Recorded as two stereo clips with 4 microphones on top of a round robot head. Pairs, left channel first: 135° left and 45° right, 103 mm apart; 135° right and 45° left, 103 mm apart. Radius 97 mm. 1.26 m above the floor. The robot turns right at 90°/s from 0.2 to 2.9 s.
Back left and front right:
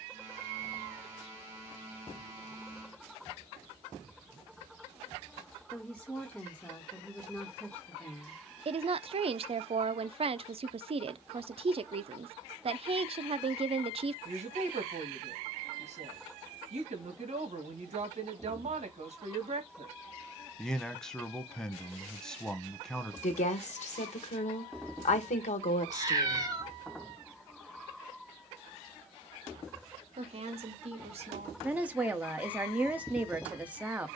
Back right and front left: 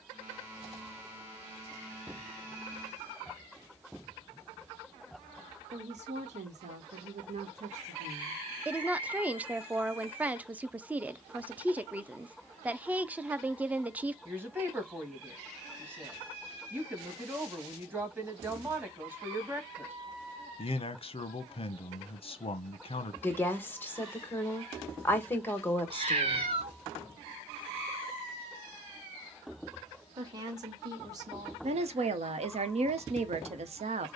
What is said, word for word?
But he swore to himself that he would not touch the thing. It is not strange, therefore, when French was superseded, for strategic reasons, that Haig should have been given the chief... Here's a paper for you, Dick, he said. You can look it over when you drop in at Delmonico's for your breakfast. The inexorable pendulum had swung the counter... De Guest, said the colonel, I think I'll go upstairs. Her hands and feet are small. Venezuela is our nearest neighbor to the south.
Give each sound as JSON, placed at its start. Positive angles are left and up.
{"t": 5.7, "sound": "a woman speaking", "azimuth_deg": 55, "distance_m": 0.9}
{"t": 8.7, "sound": "a woman speaking", "azimuth_deg": -30, "distance_m": 0.5}
{"t": 14.2, "sound": "a woman speaking", "azimuth_deg": -30, "distance_m": 1.8}
{"t": 20.6, "sound": "a man speaking", "azimuth_deg": -140, "distance_m": 0.7}
{"t": 23.2, "sound": "a woman speaking", "azimuth_deg": 150, "distance_m": 1.2}
{"t": 25.9, "sound": "a cat meowing", "azimuth_deg": 10, "distance_m": 0.7}
{"t": 30.2, "sound": "a woman speaking", "azimuth_deg": -15, "distance_m": 1.8}
{"t": 31.6, "sound": "a woman speaking", "azimuth_deg": 30, "distance_m": 0.9}